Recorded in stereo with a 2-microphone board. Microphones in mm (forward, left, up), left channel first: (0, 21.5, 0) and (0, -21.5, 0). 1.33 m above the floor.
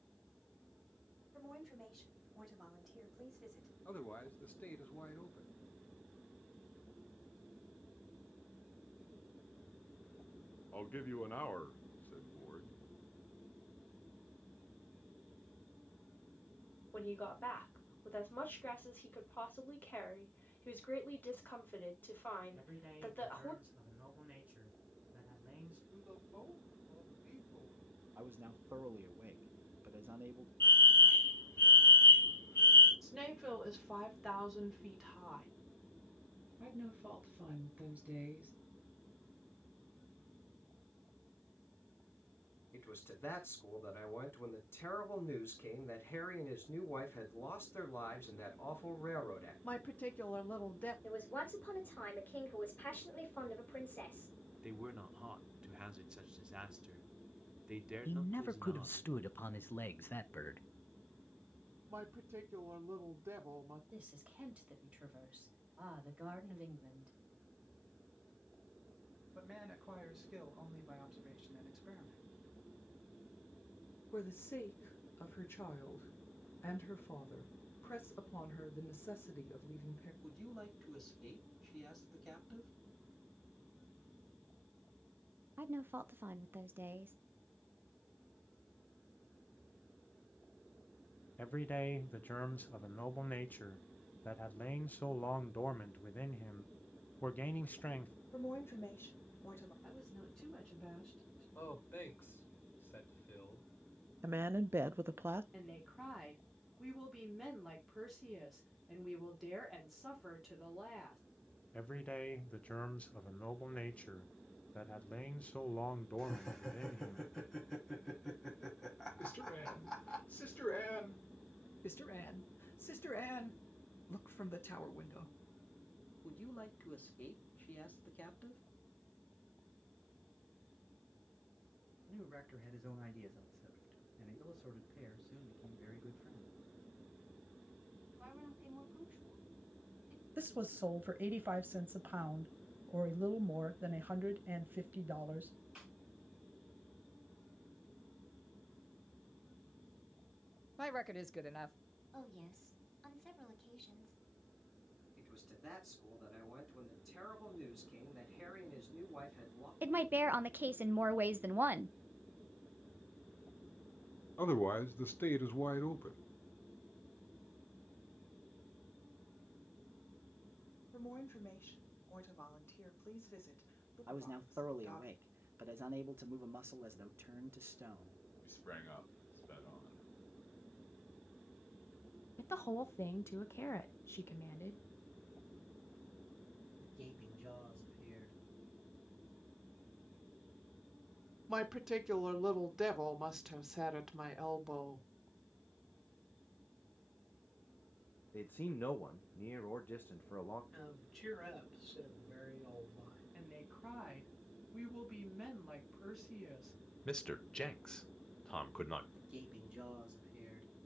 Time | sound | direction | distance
1.3 | a woman speaking | centre (ahead or behind) | 3.5 m
3.9 | a man speaking | 40° left (ahead or behind) | 1.3 m
10.7 | a man speaking | 45° left (ahead or behind) | 0.8 m
16.9 | a woman speaking | 50° left (ahead or behind) | 3 m
22.5 | a man speaking | 35° right (ahead or behind) | 5 m
25.9 | a woman speaking | 10° right (ahead or behind) | 4.5 m
28.1 | a man speaking | 55° right (ahead or behind) | 0.9 m
30.6 | a fire alarm | 70° left (ahead or behind) | 2.5 m
33.0 | a woman speaking | 10° right (ahead or behind) | 3.5 m
36.6 | a woman speaking | 35° right (ahead or behind) | 5.5 m
42.7 | a man speaking | 70° left (ahead or behind) | 3.5 m
49.6 | a woman speaking | 40° left (ahead or behind) | 0.8 m
51.0 | a man speaking | 40° left (ahead or behind) | 3 m
54.6 | a man speaking | 20° right (ahead or behind) | 1.1 m
58.0 | a man speaking | 55° left (ahead or behind) | 0.6 m
61.9 | a woman speaking | 80° right | 0.9 m
63.9 | a woman speaking | 30° right (ahead or behind) | 2.5 m
69.3 | a man speaking | 10° right (ahead or behind) | 2.5 m
74.1 | a woman speaking | 65° left (ahead or behind) | 1.5 m
80.2 | a woman speaking | centre (ahead or behind) | 6.5 m
85.6 | a woman speaking | 55° right (ahead or behind) | 0.6 m
91.4 | a man speaking | 45° left (ahead or behind) | 0.9 m
98.3 | a woman speaking | 80° left | 2.5 m
99.8 | a woman speaking | 15° left (ahead or behind) | 4.5 m
101.5 | a man speaking | 55° left (ahead or behind) | 2.5 m
104.2 | a woman speaking | 65° right (ahead or behind) | 0.7 m
105.5 | a woman speaking | 5° right (ahead or behind) | 2.5 m
111.7 | a man speaking | 30° left (ahead or behind) | 1.1 m
116.2 | laughter | 10° left (ahead or behind) | 3 m
119.2 | a man speaking | 40° left (ahead or behind) | 3 m
121.8 | a man speaking | 60° left (ahead or behind) | 1.4 m
126.2 | a woman speaking | 40° left (ahead or behind) | 2.0 m
132.1 | a man speaking | centre (ahead or behind) | 3 m
138.2 | a woman speaking | 35° right (ahead or behind) | 4.5 m
140.4 | a woman speaking | 50° right (ahead or behind) | 1.1 m
145.8 | a snare drum | 15° right (ahead or behind) | 6 m
150.8 | a woman speaking | 5° left (ahead or behind) | 0.6 m
152.1 | a woman speaking | 15° left (ahead or behind) | 2.5 m
155.2 | a man speaking | centre (ahead or behind) | 7 m
159.8 | a woman speaking | 50° right (ahead or behind) | 0.6 m
164.4 | a man speaking | 55° left (ahead or behind) | 0.7 m
170.9 | a woman speaking | 75° left (ahead or behind) | 2.5 m
174.1 | a man speaking | 70° right (ahead or behind) | 1.0 m
178.4 | a man speaking | 60° left (ahead or behind) | 2.0 m
182.4 | a woman speaking | 80° left | 0.9 m
186.8 | a man speaking | 15° right (ahead or behind) | 4.5 m
191.5 | a woman speaking | 10° right (ahead or behind) | 1.3 m
198.3 | a man speaking | 50° left (ahead or behind) | 0.7 m
200.7 | a man speaking | centre (ahead or behind) | 5.5 m
203.3 | a woman speaking | 5° right (ahead or behind) | 3.5 m
207.1 | a man speaking | 15° left (ahead or behind) | 1.0 m
209.1 | a man speaking | 20° right (ahead or behind) | 3 m